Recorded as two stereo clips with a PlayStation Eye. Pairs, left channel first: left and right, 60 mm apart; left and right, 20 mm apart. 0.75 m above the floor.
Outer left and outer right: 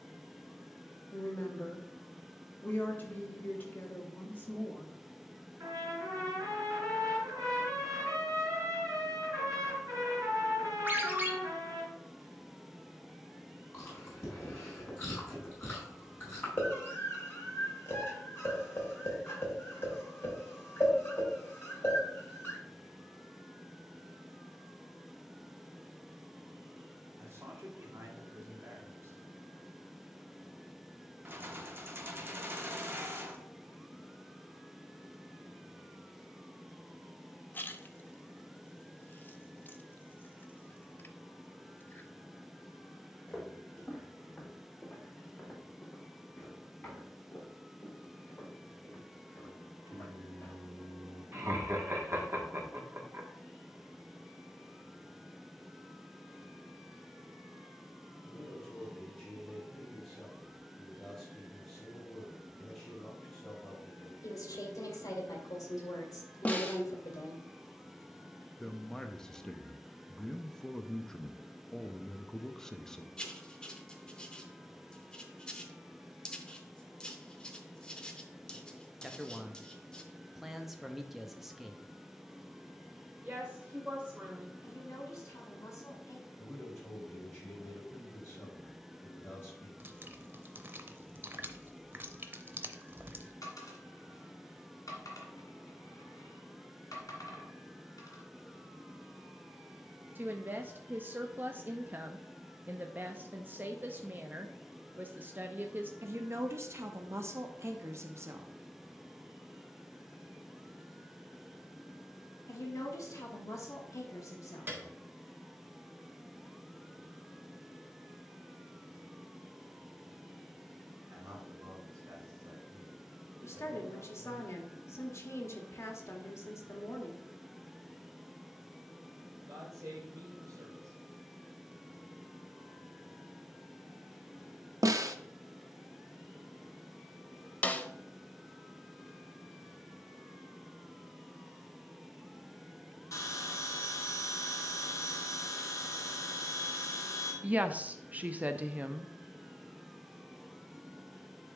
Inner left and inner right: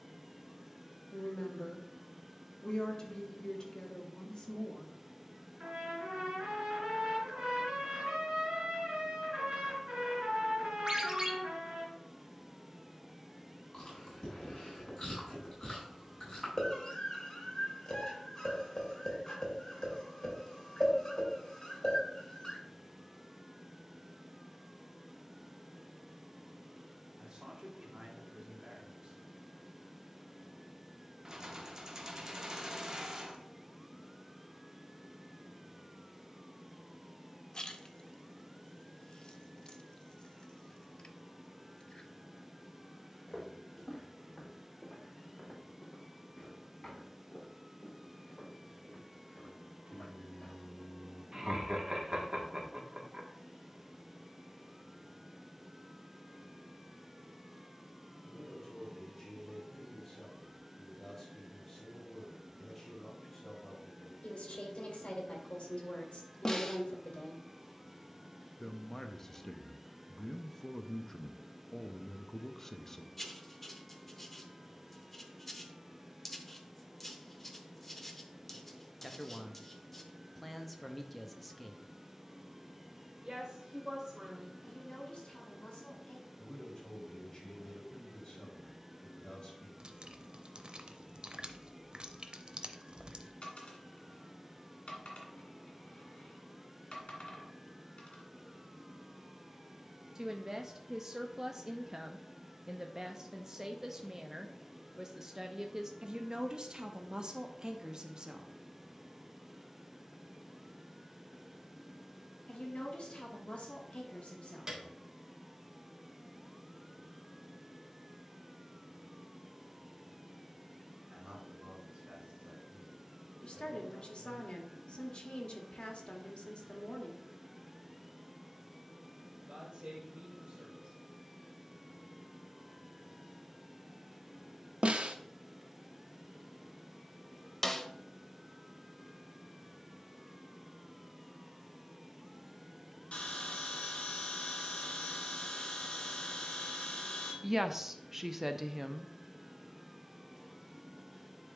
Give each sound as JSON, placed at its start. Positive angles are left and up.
{"t": 1.1, "sound": "a woman speaking", "side_deg": 30, "distance_m": 1.7}
{"t": 5.6, "sound": "a trumpet", "side_deg": -65, "distance_m": 3.0}
{"t": 10.9, "sound": "a ringtone", "side_deg": -30, "distance_m": 1.1}
{"t": 13.7, "sound": "chewing", "side_deg": 40, "distance_m": 4.0}
{"t": 16.6, "sound": "a scream", "side_deg": 40, "distance_m": 3.0}
{"t": 27.2, "sound": "a man speaking", "side_deg": -45, "distance_m": 1.9}
{"t": 31.2, "sound": "keys jangling", "side_deg": -40, "distance_m": 1.0}
{"t": 37.5, "sound": "a splash", "side_deg": 35, "distance_m": 0.6}
{"t": 43.3, "sound": "footsteps", "side_deg": 15, "distance_m": 2.0}
{"t": 49.9, "sound": "singing", "side_deg": -60, "distance_m": 2.0}
{"t": 51.3, "sound": "laughter", "side_deg": -45, "distance_m": 1.7}
{"t": 58.3, "sound": "a man speaking", "side_deg": 20, "distance_m": 3.5}
{"t": 64.2, "sound": "a woman speaking", "side_deg": 75, "distance_m": 2.0}
{"t": 66.5, "sound": "a snare drum", "side_deg": 25, "distance_m": 1.0}
{"t": 68.6, "sound": "a man speaking", "side_deg": 10, "distance_m": 0.6}
{"t": 73.2, "sound": "writing", "side_deg": 15, "distance_m": 0.7}
{"t": 79.0, "sound": "a man speaking", "side_deg": 0, "distance_m": 0.6}
{"t": 83.2, "sound": "a woman speaking", "side_deg": -25, "distance_m": 2.0}
{"t": 84.6, "sound": "a woman speaking", "side_deg": 60, "distance_m": 3.5}
{"t": 86.4, "sound": "a man speaking", "side_deg": 40, "distance_m": 3.5}
{"t": 89.8, "sound": "dripping", "side_deg": -40, "distance_m": 0.6}
{"t": 93.4, "sound": "a dropped coin", "side_deg": 70, "distance_m": 2.0}
{"t": 100.2, "sound": "a woman speaking", "side_deg": -30, "distance_m": 0.5}
{"t": 106.0, "sound": "a woman speaking", "side_deg": -45, "distance_m": 0.7}
{"t": 112.5, "sound": "a woman speaking", "side_deg": 65, "distance_m": 1.2}
{"t": 114.7, "sound": "a piano", "side_deg": -35, "distance_m": 1.2}
{"t": 121.1, "sound": "a man speaking", "side_deg": -80, "distance_m": 3.5}
{"t": 123.4, "sound": "a woman speaking", "side_deg": 50, "distance_m": 1.2}
{"t": 129.5, "sound": "a man speaking", "side_deg": -70, "distance_m": 2.5}
{"t": 134.8, "sound": "a snare drum", "side_deg": -70, "distance_m": 0.5}
{"t": 137.6, "sound": "a snare drum", "side_deg": 25, "distance_m": 0.6}
{"t": 143.1, "sound": "a bell", "side_deg": 65, "distance_m": 1.7}
{"t": 147.4, "sound": "a woman speaking", "side_deg": -25, "distance_m": 0.5}